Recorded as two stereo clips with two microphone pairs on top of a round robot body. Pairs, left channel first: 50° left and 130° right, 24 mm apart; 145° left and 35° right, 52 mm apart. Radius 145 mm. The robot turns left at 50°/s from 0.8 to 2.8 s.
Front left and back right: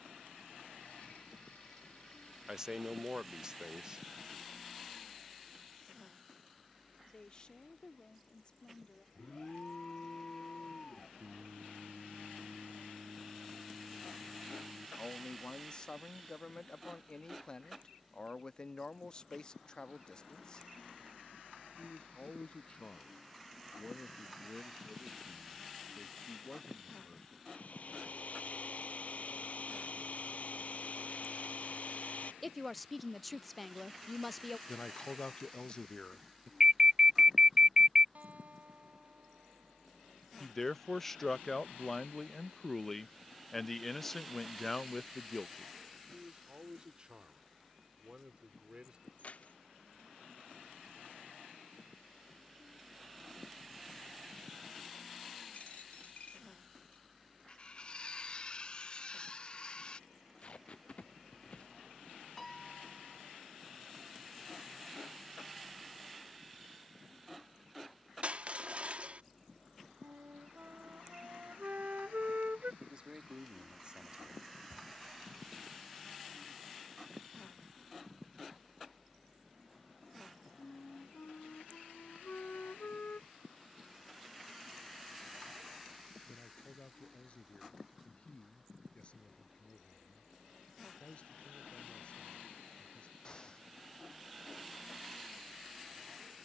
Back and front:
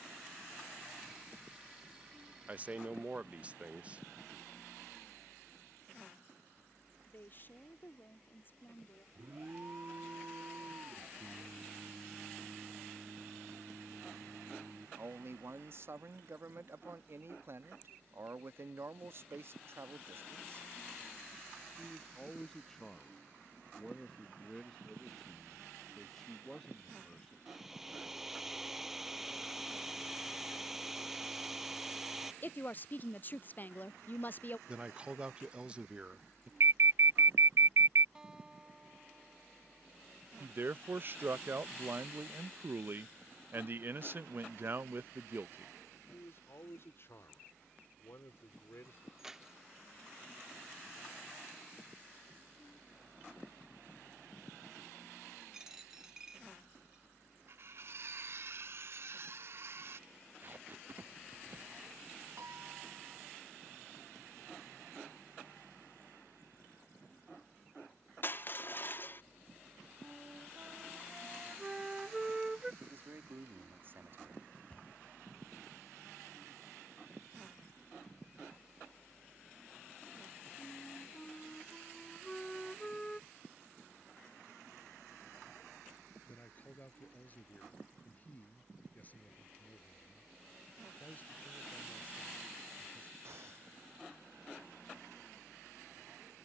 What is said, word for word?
I say no more of these things. twelve. They share the wealth and splendor of the earth. Only one sovereign government upon any planet or within normal space travel distance. She was always a child, one of the greatest ever seen, but she wasn't the first. If you are speaking the truth, Spangler, you must be a- Then I called out to Elzevir. He therefore struck out blindly and cruelly, and the innocent went down with the guilty. She was always a child, one of the greatest. It was very gloomy in that cemetery. Then I called out to Elzevir, and he, guessing I didn't know him, tries to turn up on my side, and he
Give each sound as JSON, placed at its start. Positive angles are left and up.
{"t": 2.5, "sound": "a man speaking", "azimuth_deg": -75}
{"t": 7.1, "sound": "a woman speaking", "azimuth_deg": 100}
{"t": 9.2, "sound": "an alarm", "azimuth_deg": 10}
{"t": 11.2, "sound": "singing", "azimuth_deg": -95}
{"t": 15.0, "sound": "a man speaking", "azimuth_deg": 5}
{"t": 21.8, "sound": "a man speaking", "azimuth_deg": 70}
{"t": 27.5, "sound": "a hair dryer", "azimuth_deg": 50}
{"t": 32.4, "sound": "a woman speaking", "azimuth_deg": 135}
{"t": 34.7, "sound": "a man speaking", "azimuth_deg": 40}
{"t": 36.6, "sound": "an alarm", "azimuth_deg": -55}
{"t": 38.1, "sound": "a guitar", "azimuth_deg": -110}
{"t": 40.4, "sound": "a man speaking", "azimuth_deg": -10}
{"t": 46.1, "sound": "a man speaking", "azimuth_deg": 180}
{"t": 49.2, "sound": "keys jangling", "azimuth_deg": 50}
{"t": 55.5, "sound": "a dropped coin", "azimuth_deg": 45}
{"t": 57.5, "sound": "cutlery clinking", "azimuth_deg": 5}
{"t": 60.1, "sound": "tape being pulled", "azimuth_deg": 15}
{"t": 62.4, "sound": "a piano", "azimuth_deg": -20}
{"t": 68.2, "sound": "crushing", "azimuth_deg": -165}
{"t": 70.0, "sound": "a flute", "azimuth_deg": -115}
{"t": 72.8, "sound": "a man speaking", "azimuth_deg": -80}
{"t": 74.7, "sound": "a cupboard door", "azimuth_deg": 80}
{"t": 80.6, "sound": "a flute", "azimuth_deg": 70}
{"t": 86.3, "sound": "a man speaking", "azimuth_deg": 90}
{"t": 93.2, "sound": "an explosion", "azimuth_deg": 0}